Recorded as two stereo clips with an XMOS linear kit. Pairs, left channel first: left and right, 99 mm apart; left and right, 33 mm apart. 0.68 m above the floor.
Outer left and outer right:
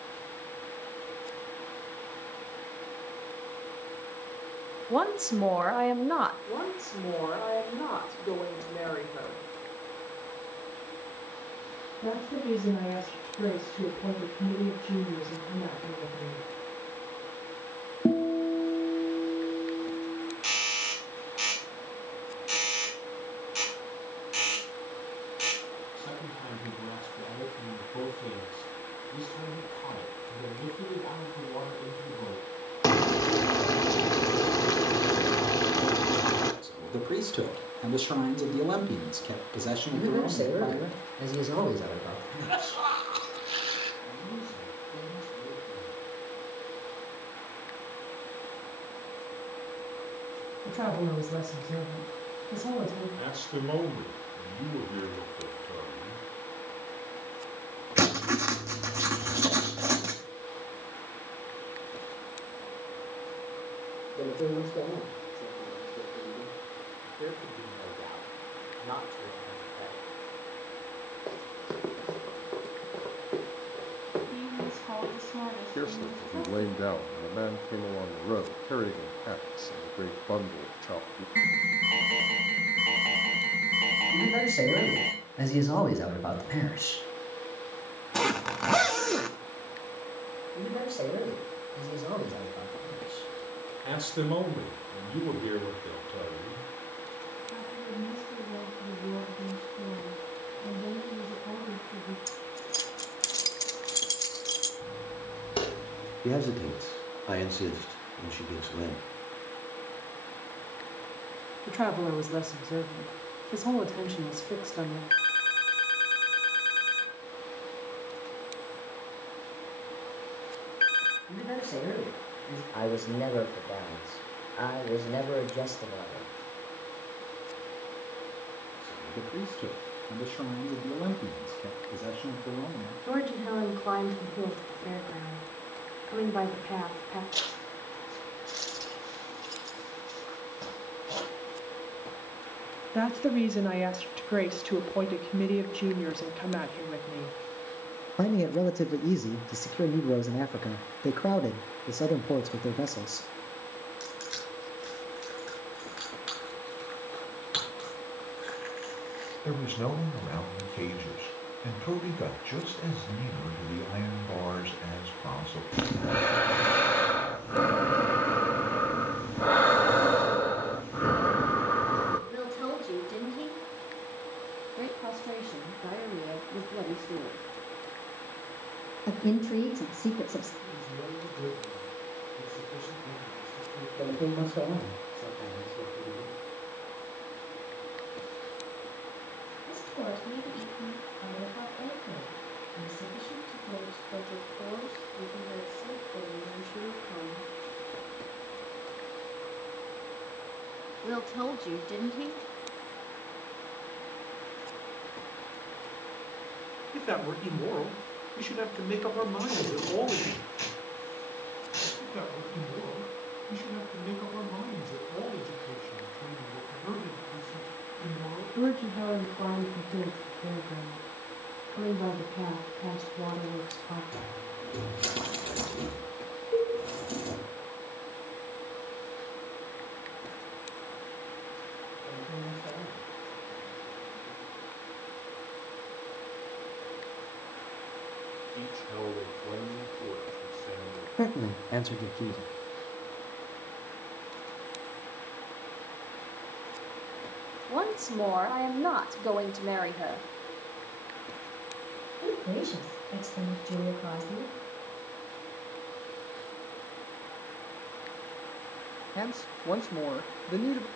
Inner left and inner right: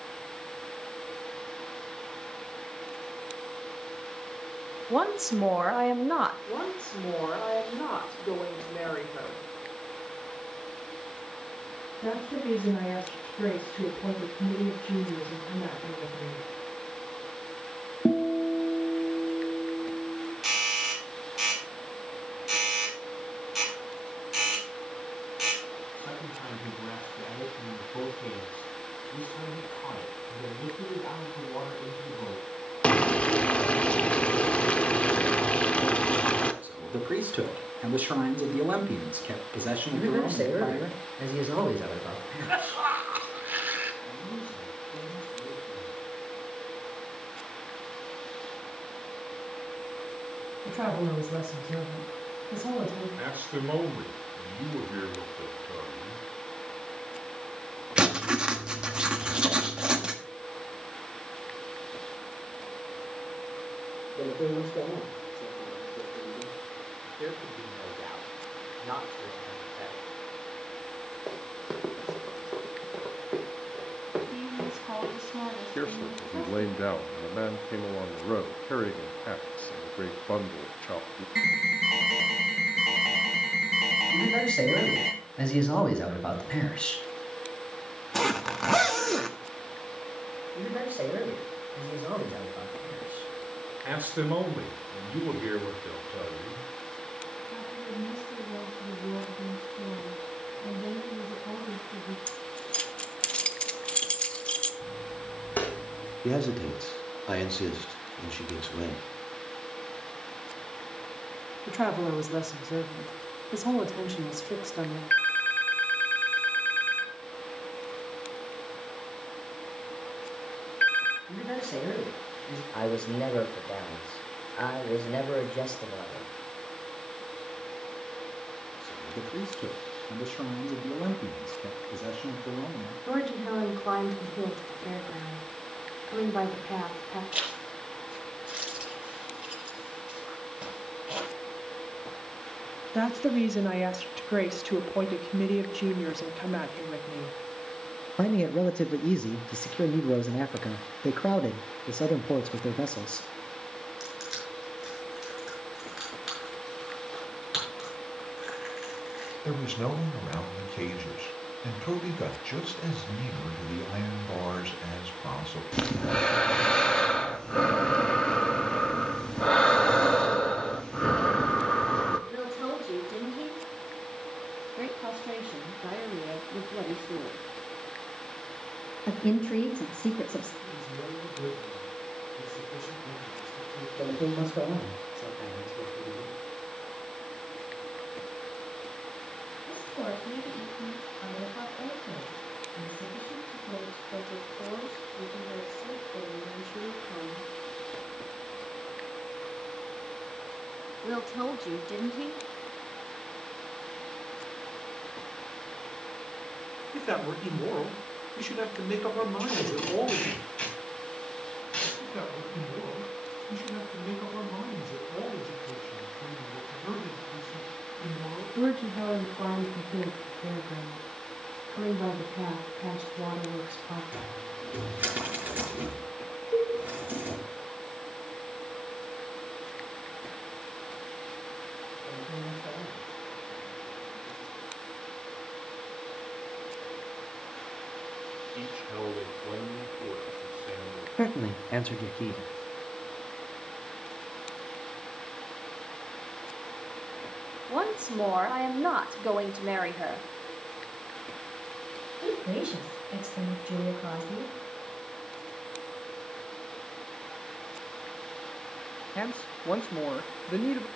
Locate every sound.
4.9 s a woman speaking: 5° right (ahead or behind), 0.8 m
6.5 s a woman speaking: 30° left (ahead or behind), 1.8 m
12.0 s a woman speaking: 50° left (ahead or behind), 5 m
18.1 s a guitar: 20° left (ahead or behind), 1.5 m
20.4 s a doorbell: centre (ahead or behind), 7 m
26.0 s a man speaking: 55° left (ahead or behind), 4.5 m
32.8 s boiling: 35° left (ahead or behind), 0.9 m
36.6 s a man speaking: 60° right (ahead or behind), 1.8 m
39.9 s a man speaking: 55° right (ahead or behind), 2.5 m
42.4 s a cough: 70° right (ahead or behind), 1.6 m
44.0 s a man speaking: 30° left (ahead or behind), 5.5 m
50.6 s a woman speaking: 45° right (ahead or behind), 4 m
53.2 s a man speaking: 70° right (ahead or behind), 2.5 m
58.0 s writing: 30° right (ahead or behind), 1.3 m
64.2 s a man speaking: 5° left (ahead or behind), 7.5 m
67.2 s a man speaking: 55° right (ahead or behind), 1.9 m
71.3 s running footsteps: 5° left (ahead or behind), 1.7 m; by 75.1 s 35° right (ahead or behind), 5 m
74.3 s a woman speaking: 25° right (ahead or behind), 5 m
75.8 s a man speaking: 45° left (ahead or behind), 0.7 m
81.3 s an alarm: 15° right (ahead or behind), 2.5 m
84.1 s a man speaking: 20° left (ahead or behind), 2.5 m
88.1 s a zipper: 5° left (ahead or behind), 0.9 m
90.5 s a man speaking: 65° right (ahead or behind), 3.5 m
93.8 s a man speaking: 70° right (ahead or behind), 2.5 m
97.5 s a woman speaking: 25° left (ahead or behind), 7.5 m
102.3 s keys jangling: 40° left (ahead or behind), 0.7 m
104.8 s footsteps: 50° left (ahead or behind), 2 m; by 106.1 s 70° left (ahead or behind), 2.0 m
106.2 s a man speaking: 25° left (ahead or behind), 1.6 m
111.7 s a woman speaking: 10° right (ahead or behind), 1.5 m
115.1 s a phone ringing: 65° left (ahead or behind), 1.0 m
121.3 s a man speaking: 20° left (ahead or behind), 6 m
122.7 s a man speaking: 30° left (ahead or behind), 2.0 m
128.8 s a man speaking: 15° left (ahead or behind), 1.0 m
133.1 s a woman speaking: 10° right (ahead or behind), 2 m
137.3 s a zipper: 40° right (ahead or behind), 5 m
142.9 s a woman speaking: 10° right (ahead or behind), 1.1 m
148.2 s a man speaking: 35° left (ahead or behind), 0.6 m
154.0 s crushing: 5° right (ahead or behind), 6.5 m
159.4 s a man speaking: 20° left (ahead or behind), 2.5 m
165.7 s breathing: 20° left (ahead or behind), 1.0 m
172.3 s a woman speaking: centre (ahead or behind), 8 m
174.8 s a woman speaking: 45° right (ahead or behind), 1.0 m
179.1 s a woman speaking: 35° left (ahead or behind), 1.0 m
180.6 s a man speaking: 10° right (ahead or behind), 3 m
184.0 s a man speaking: 20° right (ahead or behind), 3 m
189.7 s a woman speaking: 60° left (ahead or behind), 4 m
194.1 s a woman speaking: 5° left (ahead or behind), 3 m
201.0 s a woman speaking: 5° right (ahead or behind), 0.7 m
206.9 s a man speaking: 10° left (ahead or behind), 2 m
209.4 s tape being pulled: 35° left (ahead or behind), 3.5 m
212.0 s a man speaking: 5° right (ahead or behind), 5 m
218.6 s a woman speaking: 55° right (ahead or behind), 4.5 m
224.1 s a cupboard door: 65° right (ahead or behind), 6 m
226.5 s a cowbell: 5° right (ahead or behind), 6.5 m
232.0 s a man speaking: 35° right (ahead or behind), 4 m
238.6 s a man speaking: 35° right (ahead or behind), 1.6 m
241.2 s a man speaking: 40° left (ahead or behind), 0.8 m
247.7 s a woman speaking: 40° right (ahead or behind), 1.2 m
252.2 s a woman speaking: 40° right (ahead or behind), 3.5 m
259.1 s a man speaking: 40° left (ahead or behind), 0.6 m